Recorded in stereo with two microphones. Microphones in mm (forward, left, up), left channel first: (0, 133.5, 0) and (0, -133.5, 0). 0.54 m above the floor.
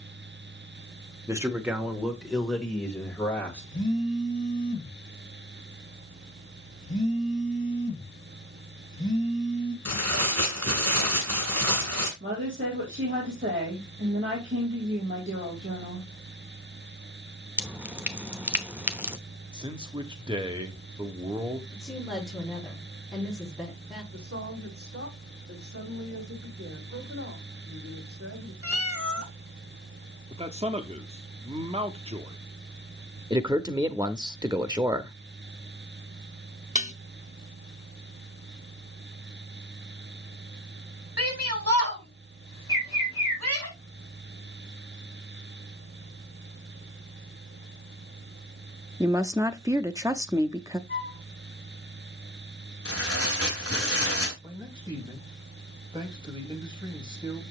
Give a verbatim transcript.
Mister McGowan looked ill at ease and harassed. Mother said what she had to say, and then I came to you, my dear old journal. Since which day the world... It soon led to another, and this is Beth. Beth. The song had stopped as suddenly as it began, broken off. Even it said... But that son of his, Mountjoy. It occurred to me at once to go ashore. Leave me alone! Leave... You must not fear to trust me, because... By next evening, thanks to the industry and skill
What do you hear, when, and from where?
1.3 s a man speaking: 10° right (ahead or behind), 1.6 m; by 3.6 s 5° left (ahead or behind), 3 m
3.7 s a phone buzzing: 30° left (ahead or behind), 1.9 m
9.8 s tearing paper: 70° right (ahead or behind), 2.5 m
12.2 s a woman speaking: 50° right (ahead or behind), 3 m
17.6 s dripping: 10° right (ahead or behind), 0.8 m
19.5 s a man speaking: 20° right (ahead or behind), 1.1 m
21.7 s a woman speaking: centre (ahead or behind), 5.5 m
24.1 s a woman speaking: 60° right (ahead or behind), 4 m
28.6 s a cat meowing: 65° right (ahead or behind), 1.1 m
30.3 s a man speaking: 25° right (ahead or behind), 0.8 m
33.3 s a man speaking: 15° right (ahead or behind), 0.6 m
36.8 s dishes clattering: 30° left (ahead or behind), 0.6 m
41.2 s a shout: 75° right (ahead or behind), 5 m
42.7 s a bird: 15° right (ahead or behind), 5 m
49.0 s a woman speaking: 15° right (ahead or behind), 0.6 m
50.9 s a flute: 45° right (ahead or behind), 1.5 m
52.9 s tearing paper: 60° right (ahead or behind), 3.5 m
54.4 s a man speaking: 15° right (ahead or behind), 3.5 m